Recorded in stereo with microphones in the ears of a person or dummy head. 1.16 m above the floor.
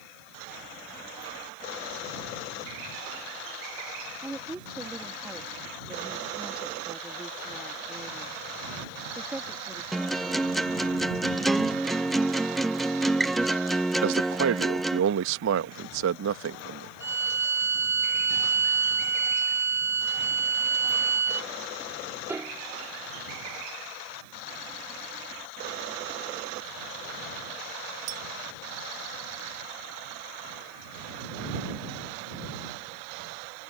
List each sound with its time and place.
4.2 s a woman speaking: 5° right (ahead or behind)
9.9 s a guitar: centre (ahead or behind)
14.0 s a man speaking: 75° right (ahead or behind)
17.0 s a violin: 10° right (ahead or behind)
22.3 s a piano: 5° right (ahead or behind)
28.1 s a clink: 40° right (ahead or behind)